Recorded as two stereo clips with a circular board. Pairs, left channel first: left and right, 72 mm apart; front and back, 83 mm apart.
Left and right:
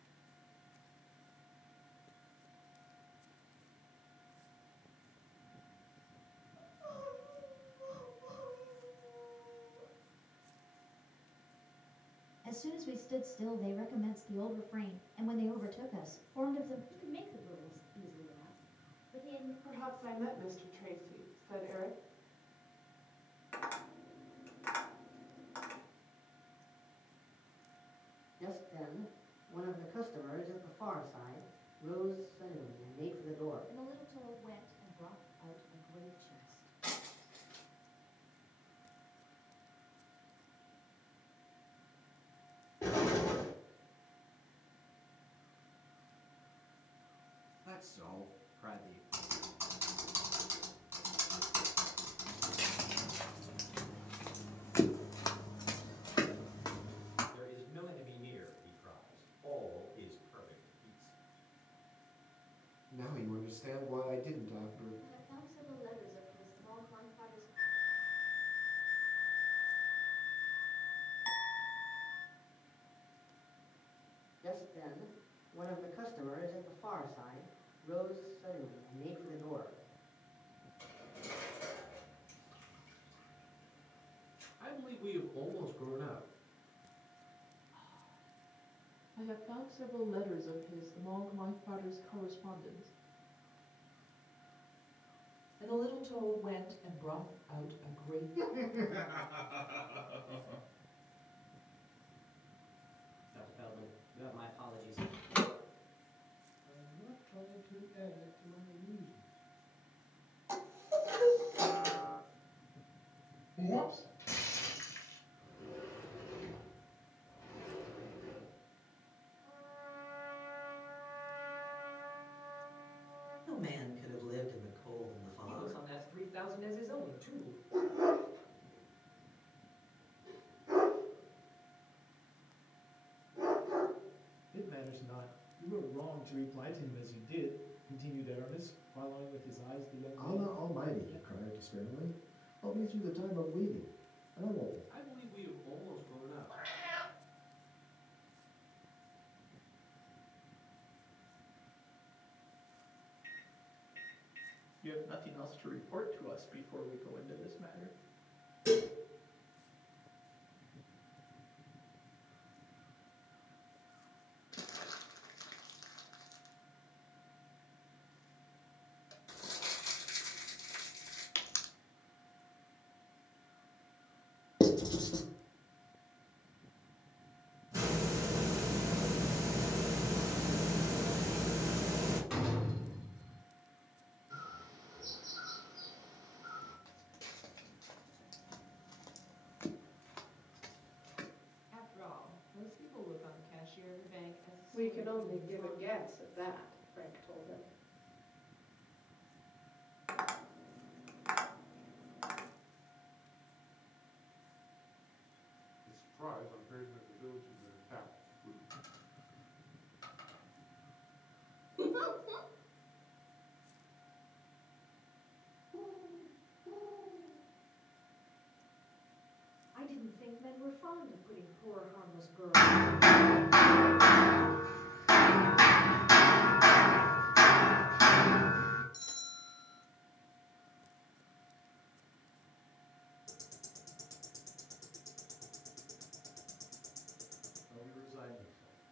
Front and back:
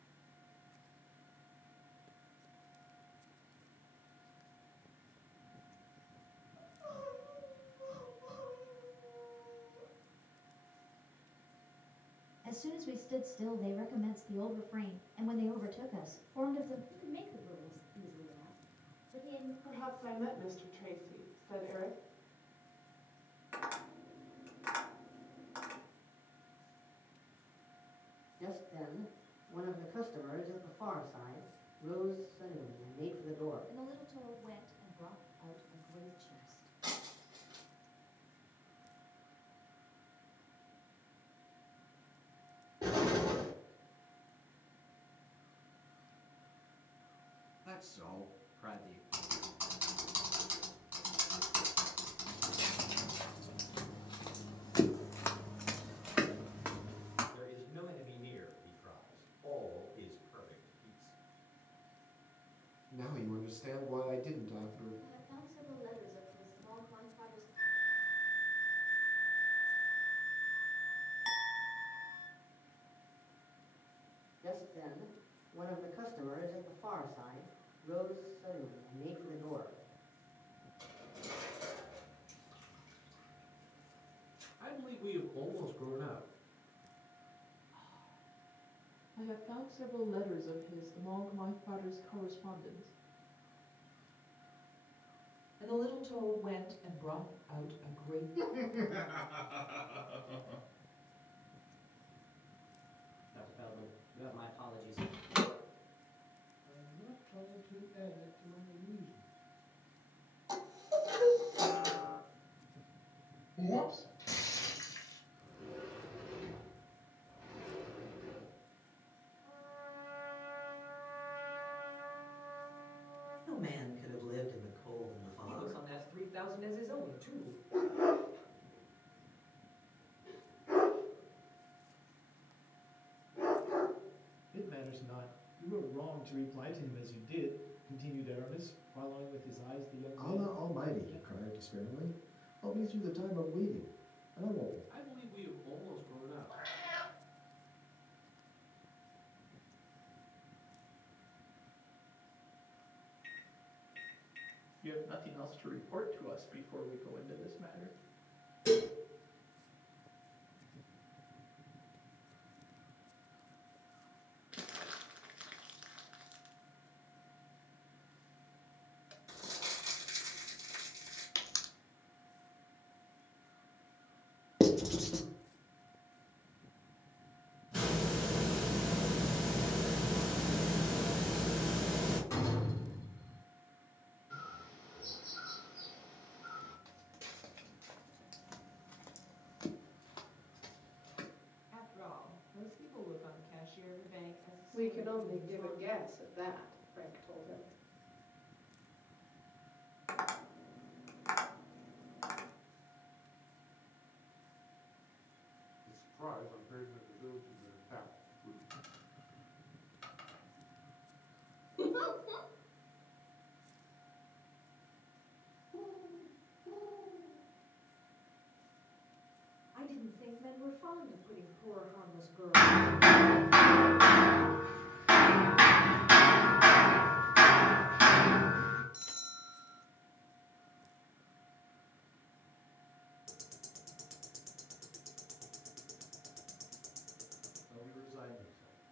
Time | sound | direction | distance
6.6 | crying | 105° left | 1.7 m
12.4 | a woman speaking | 140° left | 1.0 m
16.9 | a woman speaking | 170° left | 1.7 m
19.6 | a woman speaking | 50° right | 1.9 m
23.5 | tapping | 135° left | 1.4 m
28.4 | a man speaking | 160° right | 1.1 m
33.7 | a woman speaking | 95° left | 1.4 m
36.8 | breaking glass | 160° left | 1.4 m
42.8 | an explosion | 140° left | 1.6 m
47.6 | a man speaking | 90° right | 1.4 m
49.1 | typing on a keyboard | 120° right | 1.2 m
52.3 | footsteps | 15° right | 1.7 m
57.3 | a man speaking | 35° left | 1.4 m
62.9 | a man speaking | 125° right | 1.1 m
65.0 | a woman speaking | 140° left | 1.9 m
67.6 | a flute | 15° right | 1.7 m
71.3 | a clink | 105° left | 0.6 m
74.4 | a man speaking | 155° left | 1.4 m
80.8 | cutlery clinking | 145° left | 2.0 m
84.6 | a man speaking | 160° right | 1.2 m
87.7 | whispering | 55° left | 1.1 m
89.2 | a woman speaking | 15° right | 1.1 m
95.6 | a woman speaking | 75° left | 1.6 m
98.3 | laughter | 85° right | 1.5 m
103.3 | a man speaking | 5° right | 1.2 m
105.0 | a door slam | 120° left | 0.7 m
106.6 | a man speaking | 45° left | 1.7 m
110.5 | a chime | 145° right | 0.8 m
113.6 | breaking glass | 40° left | 0.9 m
115.4 | a sliding door | 110° left | 1.7 m
119.4 | a trumpet | 130° right | 0.9 m
123.5 | a man speaking | 30° left | 1.5 m
125.5 | a man speaking | 145° left | 1.9 m
127.7 | a dog barking | 65° right | 1.1 m
134.5 | a man speaking | 60° left | 1.3 m
140.2 | a man speaking | 70° left | 1.1 m
144.9 | a man speaking | 120° left | 1.8 m
146.5 | a cat meowing | 20° right | 1.0 m
153.2 | a microwave | 80° right | 1.0 m
154.8 | a man speaking | 135° left | 1.2 m
158.7 | dishes clattering | 45° right | 1.9 m
164.5 | crumpling | 105° left | 0.5 m
169.3 | crumpling | 130° left | 1.6 m
171.3 | a pop | 40° left | 0.5 m
174.6 | writing | 95° left | 0.5 m
177.7 | a hiss | 75° right | 1.5 m
182.3 | a door slam | 15° right | 1.3 m
184.3 | a bird | 65° right | 1.6 m
186.8 | footsteps | 130° left | 1.2 m
191.7 | a woman speaking | 35° left | 1.1 m
194.7 | a woman speaking | 135° left | 1.7 m
200.1 | tapping | 25° right | 0.5 m
205.9 | a man speaking | 10° right | 1.2 m
208.7 | a dropped coin | 85° left | 1.1 m
211.8 | a giggle | 50° right | 0.6 m
215.7 | a bird | 15° right | 0.9 m
219.7 | a woman speaking | 175° left | 1.4 m
222.5 | hammering | 115° left | 0.9 m
228.9 | a bell | 105° left | 0.5 m
233.3 | ticking | 95° left | 1.1 m
237.7 | a man speaking | 150° left | 1.5 m